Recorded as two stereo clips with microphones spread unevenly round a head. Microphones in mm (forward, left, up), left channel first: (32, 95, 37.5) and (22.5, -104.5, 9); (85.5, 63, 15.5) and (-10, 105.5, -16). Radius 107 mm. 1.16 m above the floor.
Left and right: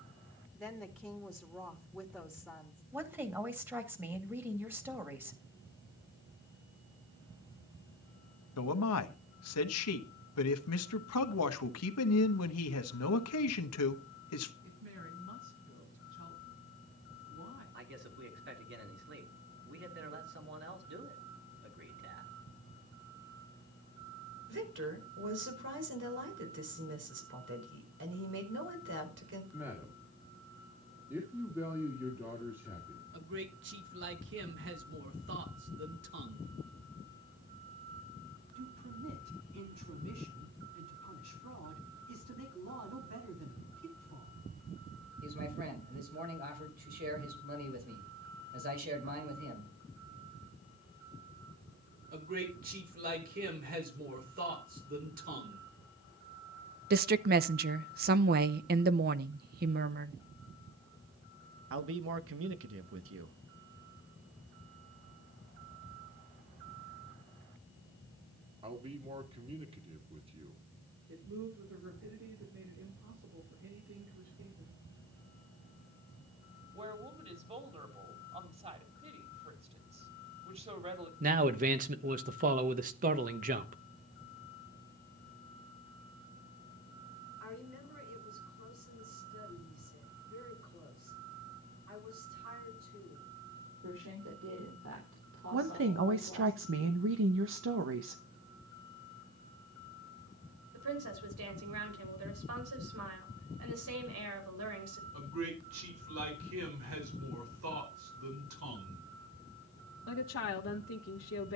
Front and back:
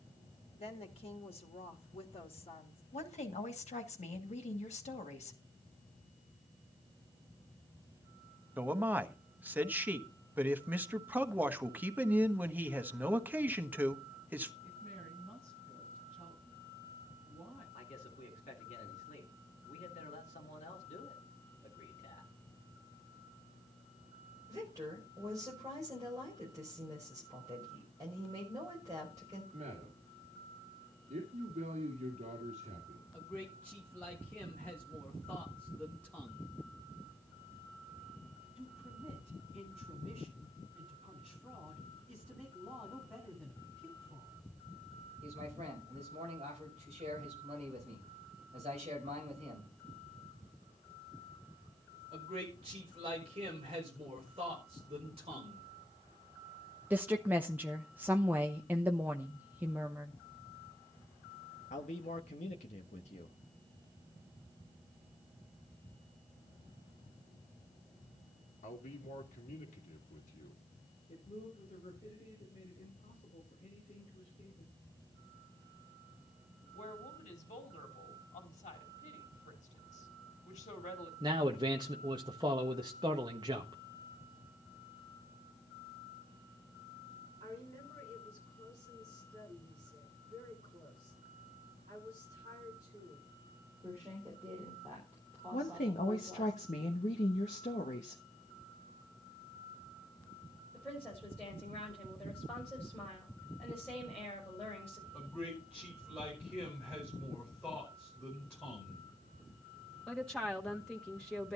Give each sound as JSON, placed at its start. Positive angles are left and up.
{"t": 0.5, "sound": "a woman speaking", "azimuth_deg": -5, "distance_m": 2.0}
{"t": 2.9, "sound": "a woman speaking", "azimuth_deg": -15, "distance_m": 2.5}
{"t": 8.6, "sound": "a man speaking", "azimuth_deg": 85, "distance_m": 1.2}
{"t": 14.6, "sound": "a woman speaking", "azimuth_deg": -120, "distance_m": 9.5}
{"t": 17.7, "sound": "a man speaking", "azimuth_deg": -60, "distance_m": 3.0}
{"t": 24.5, "sound": "a woman speaking", "azimuth_deg": -130, "distance_m": 4.0}
{"t": 29.5, "sound": "a man speaking", "azimuth_deg": -175, "distance_m": 2.0}
{"t": 33.1, "sound": "a man speaking", "azimuth_deg": -115, "distance_m": 1.9}
{"t": 38.5, "sound": "a man speaking", "azimuth_deg": -115, "distance_m": 9.5}
{"t": 45.2, "sound": "a man speaking", "azimuth_deg": -145, "distance_m": 4.5}
{"t": 52.1, "sound": "a man speaking", "azimuth_deg": -145, "distance_m": 5.0}
{"t": 56.9, "sound": "a woman speaking", "azimuth_deg": -130, "distance_m": 0.7}
{"t": 61.7, "sound": "a man speaking", "azimuth_deg": -70, "distance_m": 1.0}
{"t": 68.6, "sound": "a man speaking", "azimuth_deg": -35, "distance_m": 3.0}
{"t": 71.1, "sound": "a man speaking", "azimuth_deg": -75, "distance_m": 5.0}
{"t": 76.7, "sound": "a woman speaking", "azimuth_deg": -35, "distance_m": 3.5}
{"t": 81.2, "sound": "a man speaking", "azimuth_deg": -145, "distance_m": 1.2}
{"t": 87.4, "sound": "a woman speaking", "azimuth_deg": -145, "distance_m": 9.0}
{"t": 93.8, "sound": "a woman speaking", "azimuth_deg": -125, "distance_m": 3.5}
{"t": 95.5, "sound": "a woman speaking", "azimuth_deg": -70, "distance_m": 0.9}
{"t": 100.7, "sound": "a woman speaking", "azimuth_deg": -110, "distance_m": 5.5}
{"t": 105.1, "sound": "a man speaking", "azimuth_deg": -110, "distance_m": 4.5}
{"t": 110.1, "sound": "a woman speaking", "azimuth_deg": 65, "distance_m": 1.6}